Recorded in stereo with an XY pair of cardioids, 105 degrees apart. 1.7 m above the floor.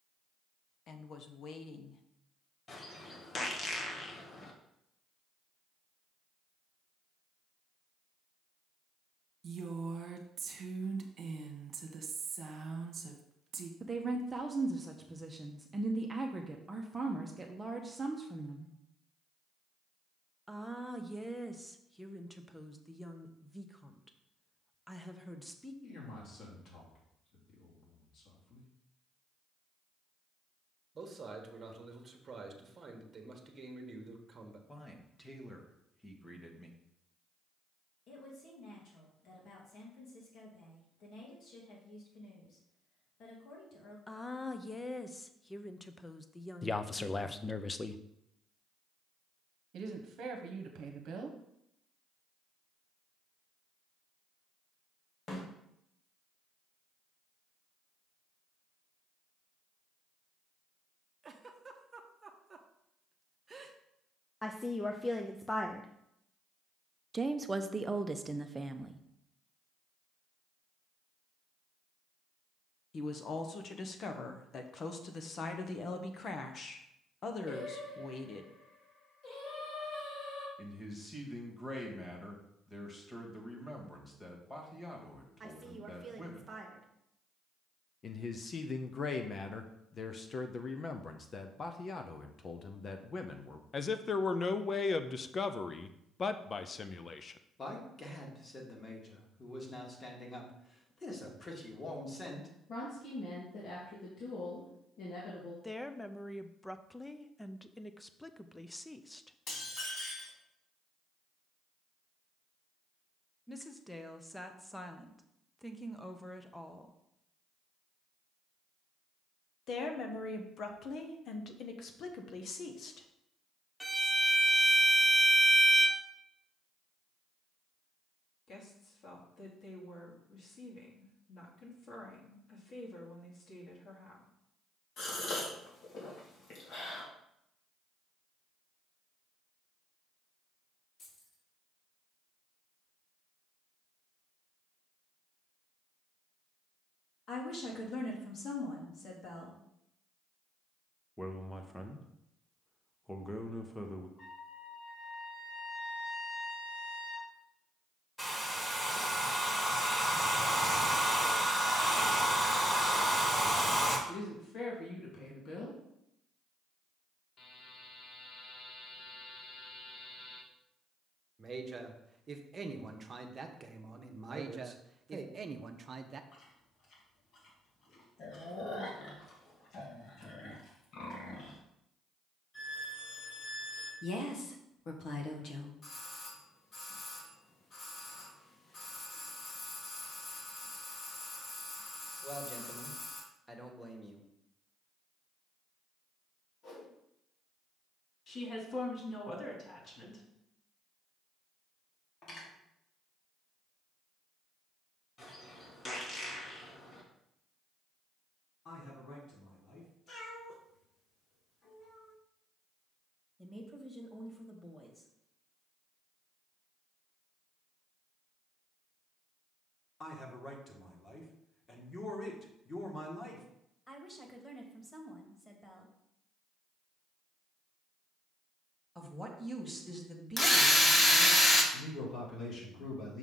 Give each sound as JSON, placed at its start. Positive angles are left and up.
{"t": 0.9, "sound": "a woman speaking", "azimuth_deg": 60, "distance_m": 0.9}
{"t": 2.7, "sound": "a bird", "azimuth_deg": 45, "distance_m": 1.4}
{"t": 9.4, "sound": "a woman speaking", "azimuth_deg": -55, "distance_m": 1.3}
{"t": 13.8, "sound": "a woman speaking", "azimuth_deg": -20, "distance_m": 0.9}
{"t": 20.5, "sound": "a woman speaking", "azimuth_deg": 5, "distance_m": 0.9}
{"t": 25.8, "sound": "a man speaking", "azimuth_deg": 65, "distance_m": 3.0}
{"t": 30.9, "sound": "a man speaking", "azimuth_deg": -35, "distance_m": 1.3}
{"t": 34.7, "sound": "a man speaking", "azimuth_deg": 20, "distance_m": 1.3}
{"t": 38.1, "sound": "a woman speaking", "azimuth_deg": 70, "distance_m": 2.5}
{"t": 44.1, "sound": "a woman speaking", "azimuth_deg": 20, "distance_m": 0.7}
{"t": 46.6, "sound": "a man speaking", "azimuth_deg": 25, "distance_m": 0.6}
{"t": 49.7, "sound": "a woman speaking", "azimuth_deg": -70, "distance_m": 1.0}
{"t": 55.3, "sound": "a snare drum", "azimuth_deg": 55, "distance_m": 3.5}
{"t": 61.2, "sound": "a giggle", "azimuth_deg": -30, "distance_m": 0.9}
{"t": 64.4, "sound": "a woman speaking", "azimuth_deg": 15, "distance_m": 0.5}
{"t": 67.1, "sound": "a woman speaking", "azimuth_deg": -20, "distance_m": 0.7}
{"t": 72.9, "sound": "a woman speaking", "azimuth_deg": 50, "distance_m": 1.0}
{"t": 77.5, "sound": "singing", "azimuth_deg": 55, "distance_m": 3.5}
{"t": 80.6, "sound": "a man speaking", "azimuth_deg": 20, "distance_m": 1.9}
{"t": 85.4, "sound": "a woman speaking", "azimuth_deg": -45, "distance_m": 1.2}
{"t": 88.0, "sound": "a man speaking", "azimuth_deg": 45, "distance_m": 0.7}
{"t": 93.7, "sound": "a man speaking", "azimuth_deg": 40, "distance_m": 0.6}
{"t": 97.6, "sound": "a man speaking", "azimuth_deg": 35, "distance_m": 1.9}
{"t": 102.7, "sound": "a woman speaking", "azimuth_deg": 65, "distance_m": 1.9}
{"t": 105.6, "sound": "a woman speaking", "azimuth_deg": 10, "distance_m": 0.6}
{"t": 109.5, "sound": "dishes clattering", "azimuth_deg": 65, "distance_m": 3.0}
{"t": 113.5, "sound": "a woman speaking", "azimuth_deg": 10, "distance_m": 0.9}
{"t": 119.7, "sound": "a woman speaking", "azimuth_deg": 65, "distance_m": 1.0}
{"t": 123.8, "sound": "a violin", "azimuth_deg": 0, "distance_m": 1.1}
{"t": 128.5, "sound": "a woman speaking", "azimuth_deg": 60, "distance_m": 2.5}
{"t": 135.0, "sound": "a gasp", "azimuth_deg": 65, "distance_m": 2.5}
{"t": 141.0, "sound": "keys jangling", "azimuth_deg": 60, "distance_m": 2.5}
{"t": 147.3, "sound": "a woman speaking", "azimuth_deg": 60, "distance_m": 2.5}
{"t": 151.2, "sound": "a man speaking", "azimuth_deg": 10, "distance_m": 1.1}
{"t": 154.2, "sound": "a trumpet", "azimuth_deg": 50, "distance_m": 2.5}
{"t": 158.2, "sound": "a hair dryer", "azimuth_deg": 10, "distance_m": 1.7}
{"t": 164.1, "sound": "a woman speaking", "azimuth_deg": 65, "distance_m": 1.9}
{"t": 167.4, "sound": "a buzzer", "azimuth_deg": 50, "distance_m": 2.5}
{"t": 171.4, "sound": "a man speaking", "azimuth_deg": -35, "distance_m": 1.1}
{"t": 174.3, "sound": "a man speaking", "azimuth_deg": -40, "distance_m": 0.8}
{"t": 176.3, "sound": "chewing", "azimuth_deg": 65, "distance_m": 1.9}
{"t": 182.5, "sound": "a violin", "azimuth_deg": 55, "distance_m": 3.5}
{"t": 184.0, "sound": "a woman speaking", "azimuth_deg": 70, "distance_m": 1.7}
{"t": 185.8, "sound": "a doorbell", "azimuth_deg": 45, "distance_m": 1.8}
{"t": 192.2, "sound": "a man speaking", "azimuth_deg": 5, "distance_m": 1.6}
{"t": 196.6, "sound": "a whoosh", "azimuth_deg": 65, "distance_m": 3.5}
{"t": 198.3, "sound": "a woman speaking", "azimuth_deg": 45, "distance_m": 3.0}
{"t": 202.2, "sound": "cutlery clinking", "azimuth_deg": 70, "distance_m": 2.5}
{"t": 205.2, "sound": "a bird", "azimuth_deg": 45, "distance_m": 3.0}
{"t": 208.7, "sound": "a man speaking", "azimuth_deg": 55, "distance_m": 4.0}
{"t": 210.1, "sound": "a cat meowing", "azimuth_deg": 60, "distance_m": 3.0}
{"t": 213.4, "sound": "a woman speaking", "azimuth_deg": 25, "distance_m": 2.0}
{"t": 220.0, "sound": "a man speaking", "azimuth_deg": 40, "distance_m": 2.0}
{"t": 223.9, "sound": "a woman speaking", "azimuth_deg": 15, "distance_m": 1.8}
{"t": 228.9, "sound": "a woman speaking", "azimuth_deg": 0, "distance_m": 1.7}
{"t": 230.4, "sound": "a drill", "azimuth_deg": 30, "distance_m": 1.7}
{"t": 231.7, "sound": "a man speaking", "azimuth_deg": 70, "distance_m": 3.0}